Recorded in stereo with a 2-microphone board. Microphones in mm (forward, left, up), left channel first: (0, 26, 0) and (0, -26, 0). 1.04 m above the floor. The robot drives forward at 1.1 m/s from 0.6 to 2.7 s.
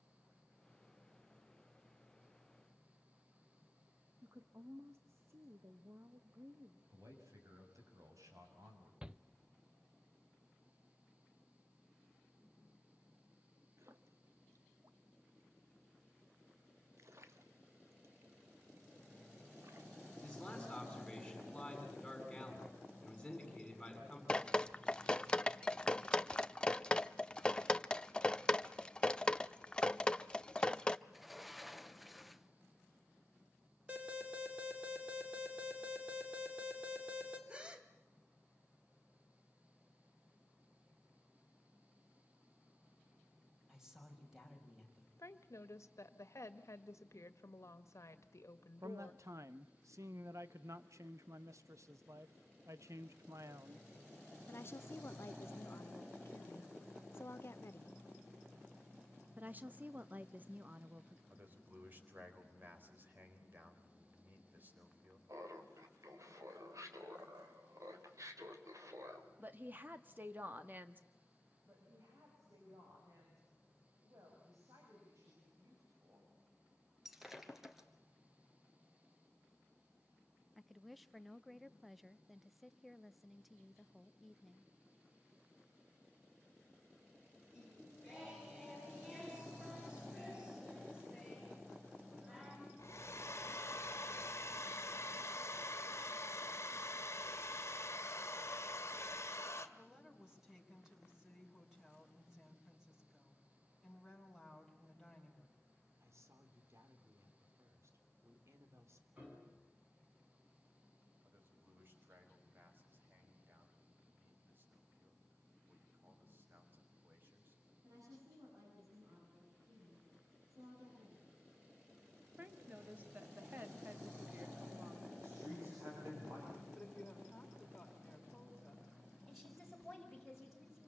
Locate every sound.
4.2 s a woman speaking: 55° right (ahead or behind), 1.3 m
6.9 s a man speaking: 85° right, 6.5 m
9.0 s a shout: 20° right (ahead or behind), 0.7 m
13.8 s a splash: 60° right (ahead or behind), 1.2 m
20.2 s a man speaking: 10° left (ahead or behind), 7.5 m
24.3 s dripping: 20° left (ahead or behind), 0.6 m
31.1 s a sliding door: 5° right (ahead or behind), 0.7 m
33.9 s an alarm: 25° right (ahead or behind), 4 m
37.5 s a gasp: 20° right (ahead or behind), 1.9 m
43.7 s a woman speaking: 5° right (ahead or behind), 6.5 m
45.2 s a woman speaking: 65° left (ahead or behind), 1.8 m
48.8 s a man speaking: 70° right (ahead or behind), 0.9 m
54.5 s a woman speaking: 50° left (ahead or behind), 0.8 m
59.4 s a woman speaking: 35° right (ahead or behind), 1.0 m
61.3 s a man speaking: 35° right (ahead or behind), 4 m
65.3 s laughter: 75° right (ahead or behind), 4 m
69.4 s a woman speaking: 35° right (ahead or behind), 1.6 m
71.6 s a woman speaking: 75° right (ahead or behind), 8 m
77.0 s breaking glass: 5° right (ahead or behind), 2.5 m
80.5 s a woman speaking: centre (ahead or behind), 0.7 m
87.5 s singing: 15° right (ahead or behind), 9.5 m
92.8 s a hair dryer: 60° left (ahead or behind), 2 m
99.8 s a woman speaking: 10° right (ahead or behind), 5 m
106.0 s a woman speaking: 60° right (ahead or behind), 3 m
109.2 s a piano: 25° right (ahead or behind), 9.5 m
111.2 s a man speaking: 45° right (ahead or behind), 6 m
117.8 s a woman speaking: 85° right, 9.5 m
122.4 s a woman speaking: 35° right (ahead or behind), 2.5 m
125.2 s a man speaking: 50° right (ahead or behind), 8 m
126.8 s a woman speaking: 20° left (ahead or behind), 3.5 m
129.3 s a woman speaking: centre (ahead or behind), 5.5 m